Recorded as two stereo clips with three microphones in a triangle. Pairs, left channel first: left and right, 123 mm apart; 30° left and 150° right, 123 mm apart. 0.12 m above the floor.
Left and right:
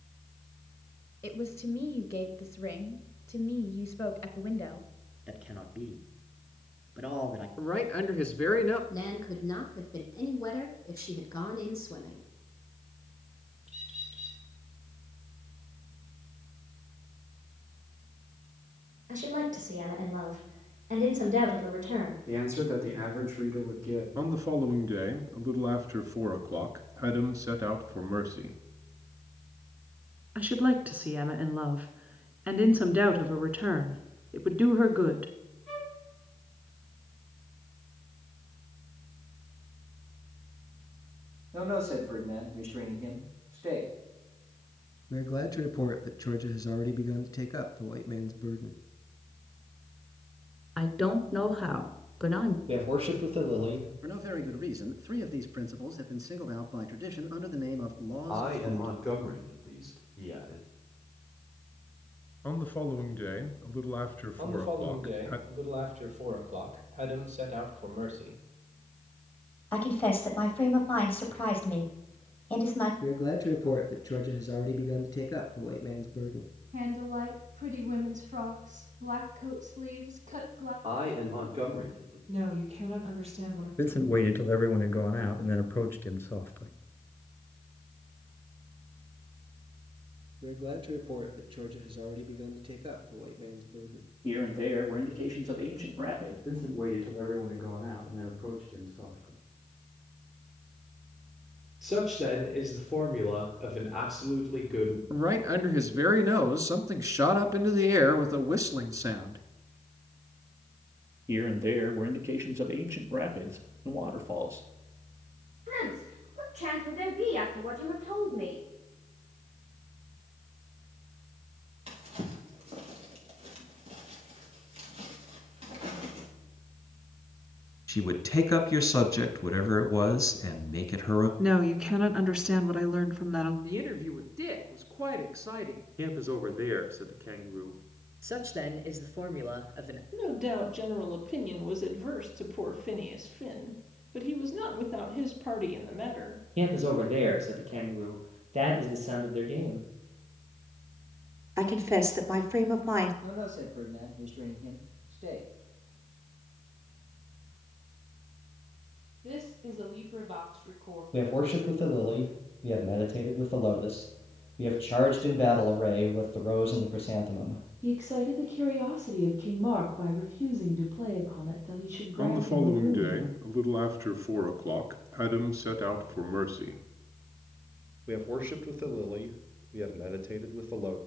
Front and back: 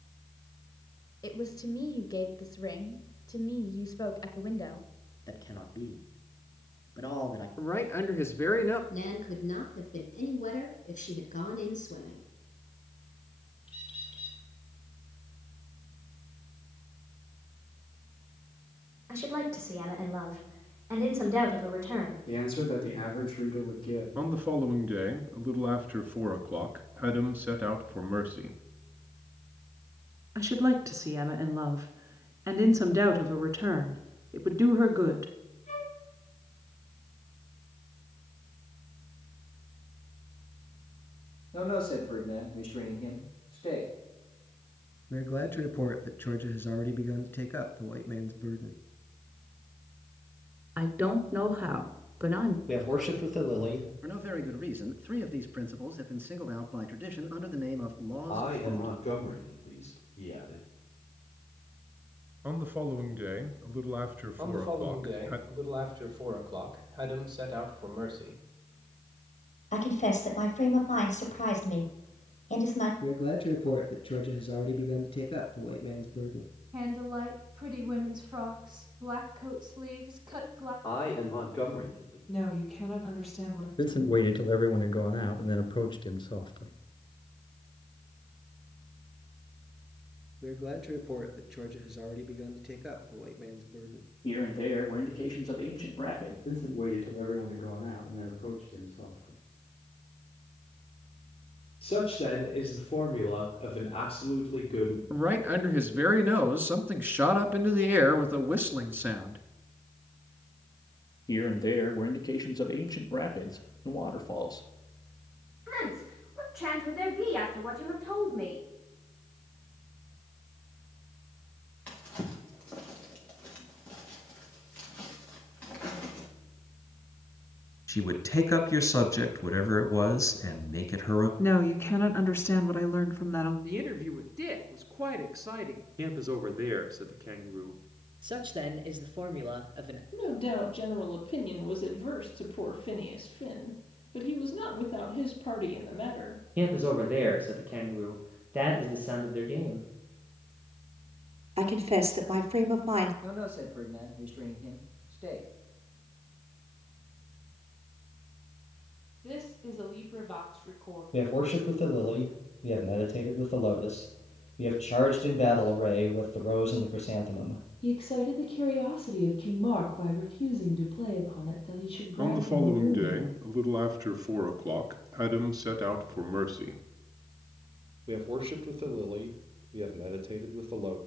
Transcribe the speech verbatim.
It was to me you gave this ring. To me you spoke at the window. That cannot be. But all that I... Right under his very nose. Nan could not have been any wetter if she had gone in swimming. I should like to see Anna in love, and in some doubt of a return. The answer that the average reader would give. On the following day, a little after four o'clock, Adam set out for Mercy. I should like to see Anna in love, and in some doubt of a return. It would do her good. No, no, said Ferdinand, restraining him. Stay. We are glad to report that Georgia has already begun to take up the white man's burden. I don't know how, but I'm... We have worshipped with the lily. For no very good reason, three of these principles have been singled out by tradition under the name of laws. I am not governing these, he added. On the following day, a little after four o'clock... On the following day, a little after four o'clock, Adam set out for Mercy. I confess that my frame of mind surprised me, inasmuch... We are glad to report that Georgia has already begun to take up the white man's burden. Candlelight, pretty women's frocks, black coat sleeves, cut glass... I am not governing these. No, you cannot understand what... Vincent waited till everyone had gone out and then approached him softly. We are glad to report that Georgia has already begun to take up the white man's burden. Here and there were indications of ancient rapid. Vincent waited till everyone had gone out and then approached him softly. Such, then, is the formula of an absolutely good... Right under his very nose, something shot up into the air with a whistling sound. Here and there were indications of ancient rapids and waterfalls. Hans, what chance would there be after what you have told me? She would take up your subject, whatever it was, and make it her own. No, you cannot understand what I learned from that. The interview with Dick was quite exciting. Camp is over there, said the kangaroo. Such, then, is the formula of an... No doubt general opinion was adverse to poor Phineas Finn, but he was not without his party in the matter. Camp is over there, said the kangaroo. That is the sound of their game. I confess that my frame of mind... No, no, said Ferdinand, restraining him. Stay. This is a LibriVox record. We have worshipped with the lily, we have meditated with the lotus, we have charged in battle array with the rose and the chrysanthemum. He excited the curiosity of King Mark by refusing to play upon it that he should... On the following day, a little after four o'clock, Adam set out for Mercy. We have worshipped with the lily, we have meditated with the lotus.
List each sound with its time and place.
1.2 s a woman speaking: 45° left, 1.4 m
5.3 s a man speaking: 15° right, 1.9 m
7.6 s a man speaking: 30° left, 1.1 m
8.9 s a woman speaking: 20° left, 4.5 m
13.7 s a bird: 70° right, 3.5 m
19.1 s a woman speaking: 80° right, 6.5 m
22.3 s a man speaking: 20° right, 5 m
24.1 s a man speaking: 95° right, 1.3 m
30.4 s a woman speaking: 150° right, 1.1 m
35.7 s a flute: straight ahead, 5.5 m
41.5 s a man speaking: 20° right, 7 m
45.1 s a man speaking: 85° left, 1.2 m
50.8 s a woman speaking: straight behind, 1.3 m
52.7 s a man speaking: 60° right, 3.5 m
54.0 s a man speaking: 95° right, 1.3 m
58.3 s a man speaking: straight ahead, 5.5 m
62.4 s a man speaking: 150° left, 1.2 m
64.4 s a man speaking: 95° right, 3.5 m
69.7 s a woman speaking: 10° left, 3.5 m
73.0 s a man speaking: 40° left, 1.9 m
76.7 s a woman speaking: 95° right, 4.5 m
80.8 s a man speaking: 45° right, 7.5 m
82.3 s a woman speaking: 60° right, 4 m
83.8 s a man speaking: 30° left, 1.4 m
90.4 s a man speaking: 65° right, 2.5 m
94.2 s a man speaking: 30° right, 7.5 m
96.5 s a man speaking: 5° right, 4.5 m
101.8 s a man speaking: 5° right, 3 m
105.1 s a man speaking: 100° right, 1.2 m
111.3 s a man speaking: 25° right, 2 m
115.7 s a woman speaking: 65° right, 6 m
121.9 s a drawer: 50° right, 5.5 m
127.9 s a man speaking: 65° left, 1.4 m
131.4 s a woman speaking: 15° right, 1.2 m
133.6 s a woman speaking: 130° right, 1.8 m
136.0 s a man speaking: 140° right, 1.5 m
138.2 s a man speaking: 145° right, 1.6 m
140.1 s a woman speaking: 5° right, 2.5 m
146.6 s a man speaking: 75° right, 2.5 m
151.6 s a woman speaking: 155° right, 1.8 m
153.2 s a man speaking: 75° right, 4.5 m
159.2 s a woman speaking: 55° right, 3 m
161.1 s a man speaking: 20° left, 2.5 m
167.8 s a woman speaking: 20° right, 4 m
172.2 s a man speaking: 130° right, 1.4 m
178.1 s a man speaking: 160° right, 1.7 m